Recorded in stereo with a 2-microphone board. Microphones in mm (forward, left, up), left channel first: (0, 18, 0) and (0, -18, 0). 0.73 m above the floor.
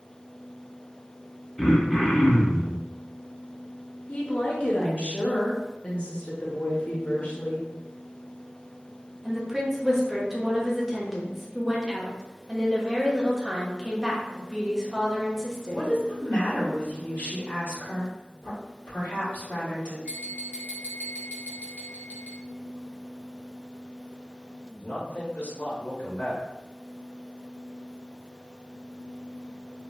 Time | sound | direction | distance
1.6 | throat clearing | 10° left (ahead or behind) | 0.9 m
4.1 | a woman speaking | 35° left (ahead or behind) | 0.6 m
9.2 | a woman speaking | 10° right (ahead or behind) | 0.8 m
15.7 | a woman speaking | 50° left (ahead or behind) | 1.9 m
20.1 | tapping | 55° right (ahead or behind) | 1.3 m
24.8 | a man speaking | 55° left (ahead or behind) | 1.9 m